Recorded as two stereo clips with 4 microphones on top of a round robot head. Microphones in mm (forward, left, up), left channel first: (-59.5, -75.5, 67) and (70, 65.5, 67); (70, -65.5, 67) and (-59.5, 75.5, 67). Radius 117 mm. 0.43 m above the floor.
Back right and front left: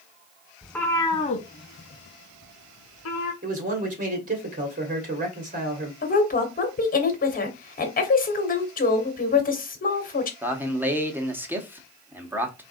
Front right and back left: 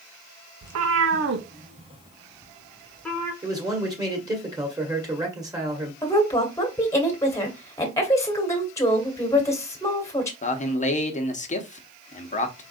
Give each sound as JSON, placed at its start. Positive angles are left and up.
{"t": 0.6, "sound": "a cat meowing", "azimuth_deg": 140, "distance_m": 0.8}
{"t": 3.4, "sound": "a man speaking", "azimuth_deg": 70, "distance_m": 1.8}
{"t": 6.0, "sound": "a woman speaking", "azimuth_deg": -120, "distance_m": 1.7}
{"t": 10.4, "sound": "a man speaking", "azimuth_deg": -25, "distance_m": 1.2}